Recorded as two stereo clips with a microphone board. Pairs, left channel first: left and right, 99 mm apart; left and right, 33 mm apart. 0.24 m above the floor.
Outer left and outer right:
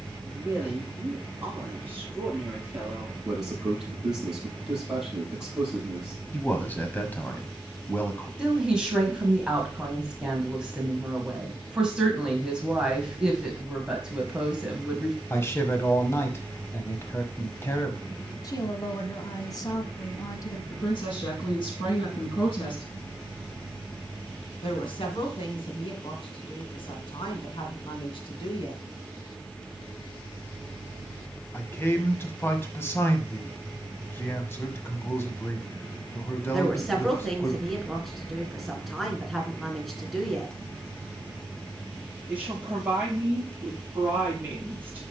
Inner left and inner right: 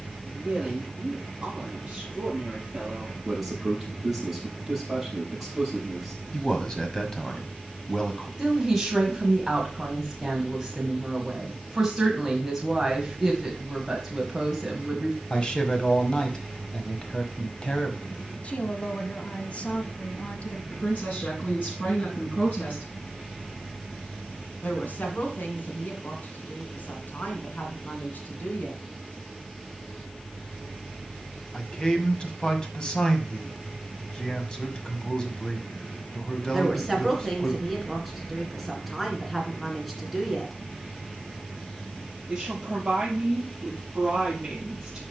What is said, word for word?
Really, you are an extraordinary fellow. Let us approach the business with dispassionate explosiveness. He was, at that time, well equipped. Still he shrank from the outcrying scandal of sending her away. For certainly his wife, if it were but to oppose him, would re- I shivered all night, and it hurt me terribly. Sheila lowered her eyes softly onto the... Princess Jacqueline sprang up in protest. There were several things that he had wanted to do for some time but hadn't managed to do yet. I came to fight beside thee, she answered composedly. There were several things that he had wanted to do for some time but hadn't managed to do yet. They shall provide me with bride maidens to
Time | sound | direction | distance
0.2 | a woman speaking | 20° right (ahead or behind) | 5 m
3.2 | a man speaking | 5° right (ahead or behind) | 5.5 m
6.3 | a man speaking | 20° left (ahead or behind) | 1.5 m
8.4 | a woman speaking | 10° right (ahead or behind) | 1.8 m
15.3 | a man speaking | 25° left (ahead or behind) | 1.4 m
18.4 | a woman speaking | 40° left (ahead or behind) | 1.3 m
20.7 | a woman speaking | 60° left (ahead or behind) | 6 m
24.6 | a woman speaking | 55° left (ahead or behind) | 2.5 m
31.5 | a man speaking | 25° left (ahead or behind) | 1.4 m
36.5 | a woman speaking | centre (ahead or behind) | 2.5 m
42.3 | a woman speaking | 15° right (ahead or behind) | 5.5 m